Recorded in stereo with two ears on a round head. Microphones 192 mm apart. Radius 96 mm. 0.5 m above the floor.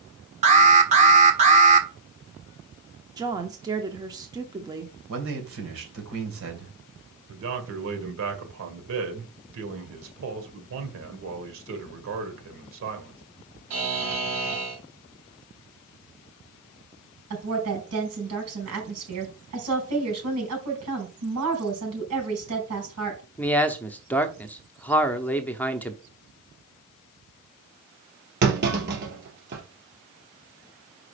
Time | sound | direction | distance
0.4 | an alarm | 30° right (ahead or behind) | 1.4 m
3.2 | a woman speaking | 15° right (ahead or behind) | 0.8 m
5.1 | a man speaking | 65° right (ahead or behind) | 3 m
7.3 | a man speaking | 65° right (ahead or behind) | 1.6 m
13.7 | a buzzer | 65° right (ahead or behind) | 4.5 m
17.3 | a woman speaking | 80° right | 4.5 m
23.4 | a man speaking | 5° left (ahead or behind) | 0.7 m
28.4 | a clunk | 50° right (ahead or behind) | 2.5 m